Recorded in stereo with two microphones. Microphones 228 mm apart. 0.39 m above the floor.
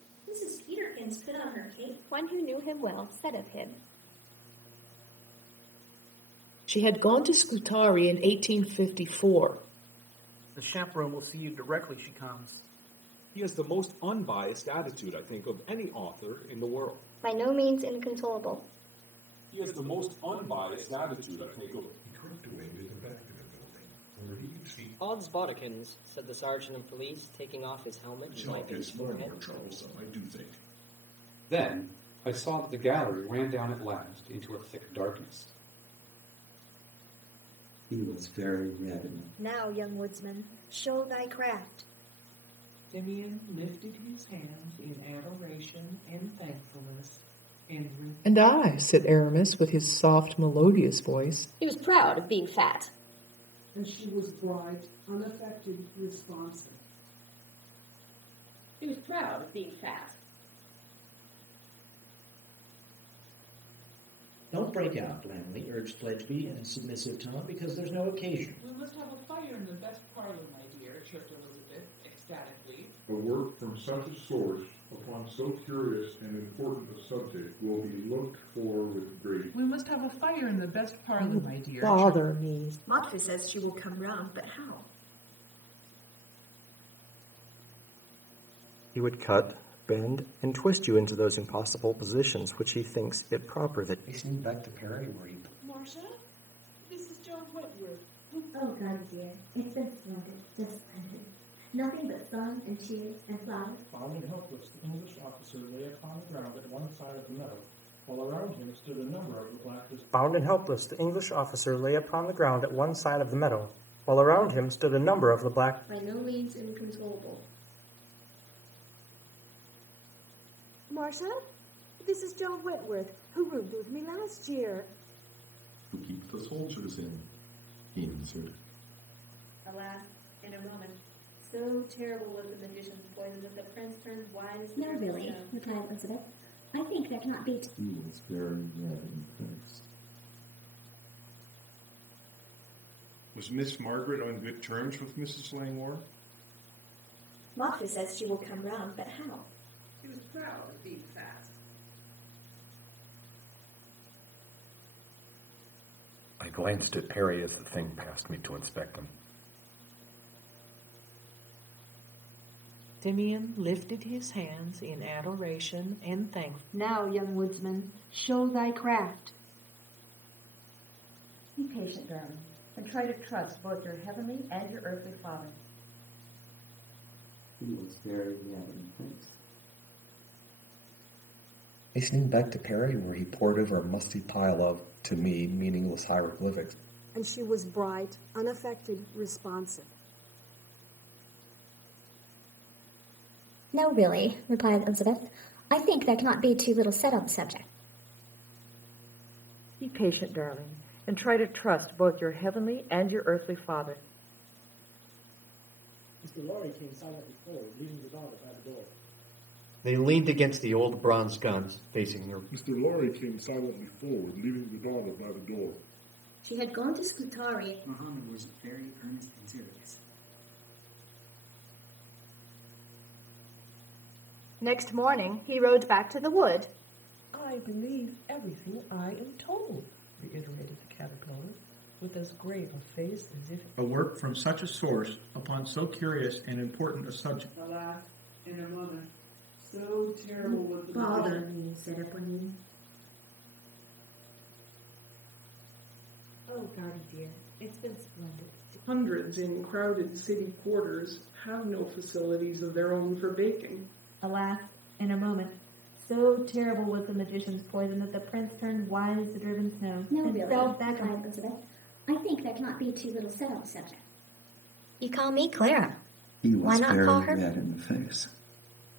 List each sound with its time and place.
0.3 s a woman speaking: 80° right, 9 m
2.1 s a woman speaking: 35° left (ahead or behind), 1.4 m
6.7 s a woman speaking: 35° left (ahead or behind), 1.1 m
10.6 s a man speaking: 10° right (ahead or behind), 1.6 m
13.3 s a man speaking: 30° left (ahead or behind), 0.9 m
17.2 s a woman speaking: 5° right (ahead or behind), 1.6 m
19.5 s a man speaking: 20° right (ahead or behind), 10 m
22.0 s a man speaking: 75° right (ahead or behind), 7.5 m
25.0 s a man speaking: 30° left (ahead or behind), 1.3 m
28.3 s a man speaking: 75° right (ahead or behind), 6 m
31.5 s a man speaking: centre (ahead or behind), 7.5 m
37.9 s a man speaking: 45° right (ahead or behind), 4.5 m
39.4 s a woman speaking: 50° right (ahead or behind), 1.3 m
42.9 s a woman speaking: 25° right (ahead or behind), 6.5 m
48.2 s a woman speaking: 35° left (ahead or behind), 1.0 m
51.6 s a woman speaking: 25° left (ahead or behind), 1.3 m
53.7 s a woman speaking: 65° right (ahead or behind), 9 m
58.8 s a woman speaking: 30° right (ahead or behind), 5.5 m
64.5 s a man speaking: 40° right (ahead or behind), 7.5 m
68.6 s a woman speaking: 60° right (ahead or behind), 9.5 m
73.1 s a man speaking: 65° right (ahead or behind), 6 m
79.5 s a woman speaking: 60° left (ahead or behind), 1.8 m
81.2 s a woman speaking: 30° left (ahead or behind), 0.8 m
82.9 s a woman speaking: 70° left (ahead or behind), 3.5 m
89.0 s a man speaking: 10° left (ahead or behind), 0.8 m
94.1 s a man speaking: 45° right (ahead or behind), 2.5 m
95.6 s a woman speaking: 5° right (ahead or behind), 8.5 m
98.5 s a woman speaking: 70° right (ahead or behind), 5.5 m
103.9 s a man speaking: 35° right (ahead or behind), 8.5 m
110.1 s a man speaking: 15° left (ahead or behind), 1.1 m
115.9 s a woman speaking: 65° right (ahead or behind), 6 m
120.9 s a woman speaking: 15° right (ahead or behind), 0.9 m
125.9 s a man speaking: 70° right (ahead or behind), 4 m
129.7 s a woman speaking: 50° right (ahead or behind), 7.5 m
134.8 s a woman speaking: 35° left (ahead or behind), 4.5 m
137.8 s a man speaking: 10° right (ahead or behind), 7 m
143.3 s a man speaking: 40° right (ahead or behind), 3 m
147.6 s a woman speaking: 15° left (ahead or behind), 8 m
150.0 s a woman speaking: 80° right, 7 m
156.4 s a man speaking: 10° right (ahead or behind), 1.4 m
163.0 s a woman speaking: 30° right (ahead or behind), 1.1 m
166.7 s a woman speaking: 5° right (ahead or behind), 2.5 m
171.6 s a woman speaking: 10° right (ahead or behind), 3 m
177.6 s a man speaking: 20° left (ahead or behind), 4 m
181.9 s a man speaking: 40° left (ahead or behind), 1.8 m
187.2 s a woman speaking: 15° right (ahead or behind), 0.8 m
193.7 s a woman speaking: 40° right (ahead or behind), 1.4 m
199.8 s a woman speaking: 5° left (ahead or behind), 0.8 m
206.2 s a man speaking: 15° left (ahead or behind), 6 m
209.8 s a man speaking: 30° right (ahead or behind), 1.5 m
212.5 s a man speaking: 50° left (ahead or behind), 3 m
216.4 s a woman speaking: 50° right (ahead or behind), 5 m
217.8 s a man speaking: 70° right (ahead or behind), 3.5 m
224.6 s a woman speaking: 10° right (ahead or behind), 1.0 m
227.3 s a woman speaking: 50° left (ahead or behind), 1.5 m
233.8 s a man speaking: 65° right (ahead or behind), 2.5 m
237.6 s a woman speaking: 80° right, 7.5 m
240.4 s a woman speaking: 65° right (ahead or behind), 6.5 m
246.5 s a woman speaking: 25° left (ahead or behind), 6 m
248.9 s a woman speaking: 70° right (ahead or behind), 5.5 m
254.2 s a woman speaking: 55° right (ahead or behind), 2.0 m
260.1 s a woman speaking: 45° right (ahead or behind), 5.5 m
265.0 s a woman speaking: 50° right (ahead or behind), 1.2 m
266.4 s a man speaking: 60° left (ahead or behind), 2 m